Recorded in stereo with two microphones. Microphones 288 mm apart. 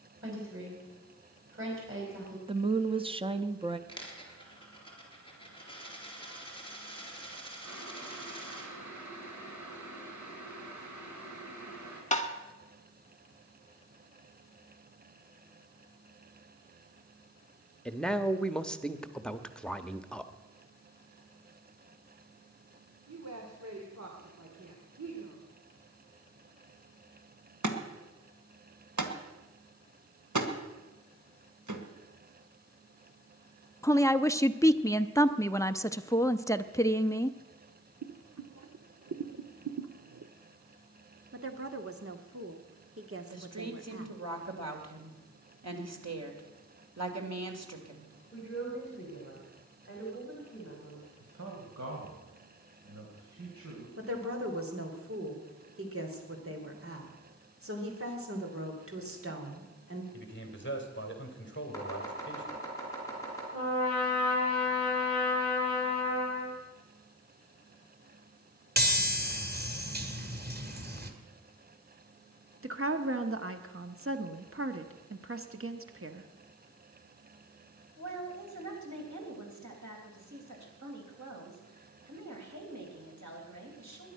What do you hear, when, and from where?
0.2 s a woman speaking: 45° right (ahead or behind), 4.5 m
2.5 s a woman speaking: 20° right (ahead or behind), 0.7 m
3.9 s a dropped coin: 20° left (ahead or behind), 3 m
7.7 s boiling: 85° right, 3 m
12.1 s tapping: 25° left (ahead or behind), 1.2 m
17.9 s a man speaking: 5° left (ahead or behind), 0.8 m
23.1 s a woman speaking: 65° right (ahead or behind), 2 m
27.6 s a thud: 85° right, 1.4 m
33.8 s a woman speaking: 10° left (ahead or behind), 0.5 m
38.0 s boiling: 70° right (ahead or behind), 0.8 m
41.3 s a woman speaking: 50° right (ahead or behind), 1.3 m
43.3 s a woman speaking: 60° right (ahead or behind), 2.5 m
48.3 s a woman speaking: 40° left (ahead or behind), 3 m
51.2 s a man speaking: 75° right (ahead or behind), 2.5 m
54.0 s a woman speaking: 50° right (ahead or behind), 3 m
60.1 s a man speaking: 40° left (ahead or behind), 2.5 m
61.7 s chopping: 10° left (ahead or behind), 4.5 m
63.5 s a trumpet: 55° right (ahead or behind), 7.5 m
68.8 s a chime: 35° right (ahead or behind), 1.5 m
72.6 s a woman speaking: 50° right (ahead or behind), 1.2 m
78.0 s a woman speaking: 70° right (ahead or behind), 3.5 m